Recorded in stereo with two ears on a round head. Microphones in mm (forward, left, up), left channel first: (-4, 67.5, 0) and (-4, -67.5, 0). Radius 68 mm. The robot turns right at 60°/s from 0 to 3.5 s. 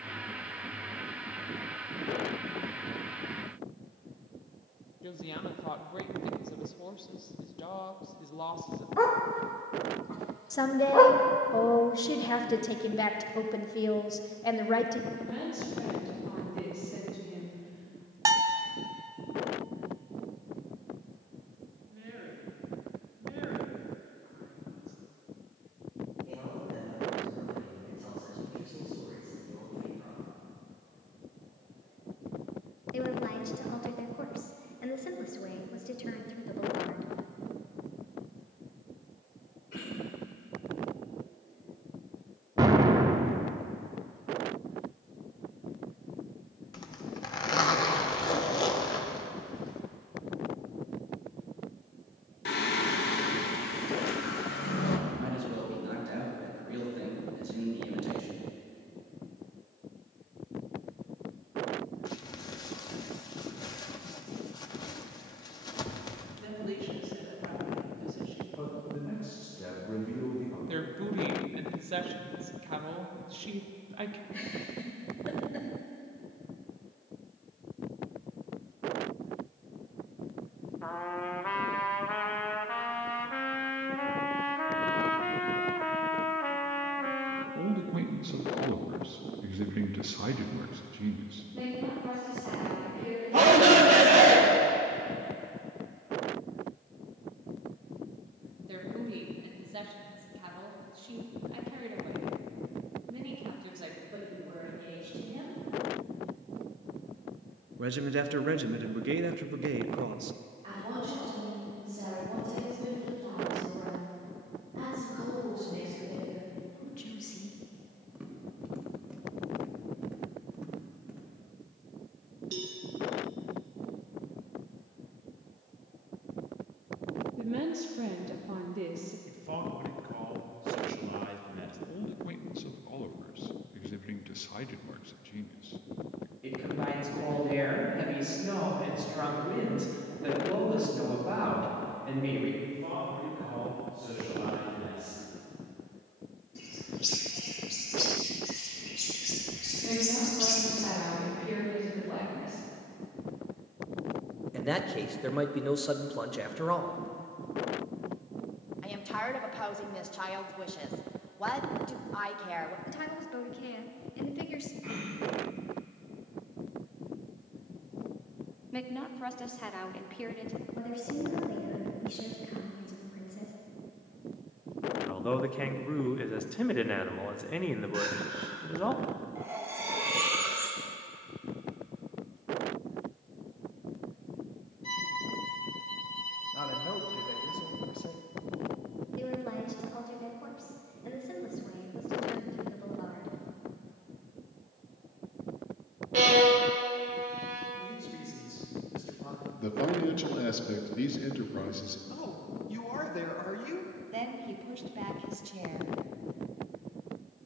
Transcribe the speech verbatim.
Josiana thought great things of his horses, his dogs, his losses at home. Someday, oh, she'd have to take him back to open fields and the right to... Mansfried on this said to him, Mary, Mary, Well, then my name is Merlin, and tell such interesting stories in the old tree trunk. They were obliged to alter their course, and the simplest way was to turn through the boulevard. Might as well be knocked out by the real thing as in the imitation. Then Felicia said abruptly, as if she... But the next step revealed the... Their booty and possessions, cattle and sheep, I can't... Old acquaintance of Oliver's, exhibiting decided marks of genius. Make one rusty saddle appear in Their booty and possessions, cattle, sheep, I carried away. Many captives I took. But you were engaged to him? Regiment after regiment and brigade after brigade crossed. At one shot, I mean, sir, one tail's been flipped on, as it were. And some coal to mix with vinegar. Oh, Josie. The man's friend upon this thought what it called socialized medicine. Old acquaintance of Oliver's, exhibiting decided marks of genius. It combines cold air, heavy snow, and strong winds that blow the snow about and may re- thought what it called socialized medicine. Make one rusty saddle appear into the blackness. In that case, there might be no sudden plunge after all. I am tired of opposing this child's wishes. What do I care? What the title was Boudicca, and the figures... McNutt thrust his head out and peered into... Whether sooner or later, be sure to come, answered the princess. And although the kangaroo is as timid an animal as any in the bush, it is all... Not a note did they whistle or say. They were obliged to alter their course, and the simplest way was to turn through the boulevard. For these reasons, Mister Fogg... The financial aspect of these enterprises... Oh, you are there, are you? Then he pushed back his chair.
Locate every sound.
5.0 s a woman speaking: 30° left (ahead or behind), 0.6 m
9.0 s a dog barking: 20° left (ahead or behind), 1.1 m
10.5 s a woman speaking: 25° left (ahead or behind), 0.5 m
15.2 s a woman speaking: 5° right (ahead or behind), 4.5 m
18.2 s a bell: 20° right (ahead or behind), 0.6 m
21.9 s a woman speaking: 80° right, 3.5 m
26.2 s a man speaking: 15° right (ahead or behind), 5 m
32.9 s a woman speaking: 60° left (ahead or behind), 1.2 m
39.7 s throat clearing: 65° left (ahead or behind), 2.5 m
42.6 s an explosion: 25° right (ahead or behind), 0.6 m
46.7 s a zipper: 30° left (ahead or behind), 0.8 m
52.5 s singing: 75° left (ahead or behind), 1.0 m
55.1 s a man speaking: 80° right, 3.5 m
62.0 s crumpling: 25° left (ahead or behind), 0.5 m
66.4 s a woman speaking: 65° right (ahead or behind), 3 m
68.5 s a man speaking: 10° left (ahead or behind), 2 m
70.7 s a woman speaking: 40° right (ahead or behind), 0.9 m
74.3 s a giggle: 10° left (ahead or behind), 1.9 m
80.8 s a trumpet: 10° left (ahead or behind), 0.5 m
87.5 s a man speaking: 80° right, 0.6 m
91.5 s a woman speaking: 15° right (ahead or behind), 4.5 m
93.3 s a shout: 50° right (ahead or behind), 1.9 m
98.7 s a woman speaking: 35° right (ahead or behind), 2.0 m
104.1 s a woman speaking: 30° right (ahead or behind), 4.5 m
107.8 s a man speaking: 85° right, 0.5 m
110.6 s a woman speaking: 40° right (ahead or behind), 4 m
116.7 s a woman speaking: 55° left (ahead or behind), 1.7 m
118.2 s tapping: 10° right (ahead or behind), 1.5 m
122.5 s a cowbell: 55° right (ahead or behind), 2.5 m
127.4 s a woman speaking: 45° right (ahead or behind), 0.6 m
129.3 s a man speaking: 60° right (ahead or behind), 1.2 m
131.9 s a man speaking: 55° left (ahead or behind), 0.6 m
136.4 s a woman speaking: 10° right (ahead or behind), 4.5 m
142.6 s a man speaking: 65° right (ahead or behind), 4.5 m
146.6 s a bird: 45° left (ahead or behind), 3.5 m
149.8 s a woman speaking: 5° left (ahead or behind), 4.5 m
154.5 s a man speaking: centre (ahead or behind), 0.8 m
158.8 s a woman speaking: 5° left (ahead or behind), 0.9 m
162.9 s a woman speaking: 80° left, 0.8 m
164.8 s throat clearing: 5° right (ahead or behind), 5 m
168.7 s a woman speaking: 5° left (ahead or behind), 0.7 m
170.7 s a woman speaking: 60° left (ahead or behind), 2.5 m
175.0 s a man speaking: 5° left (ahead or behind), 0.6 m
177.9 s crying: 35° right (ahead or behind), 1.6 m
179.3 s cutlery clinking: 15° right (ahead or behind), 1.0 m
184.8 s a violin: 40° left (ahead or behind), 3 m
186.5 s a man speaking: 35° left (ahead or behind), 1.0 m
189.2 s a woman speaking: 25° left (ahead or behind), 2.5 m
196.1 s a violin: 55° right (ahead or behind), 1.9 m
197.8 s a man speaking: 20° left (ahead or behind), 4.5 m
199.6 s a man speaking: 60° left (ahead or behind), 0.9 m
202.1 s a woman speaking: 45° left (ahead or behind), 1.0 m
204.1 s a woman speaking: 45° right (ahead or behind), 0.9 m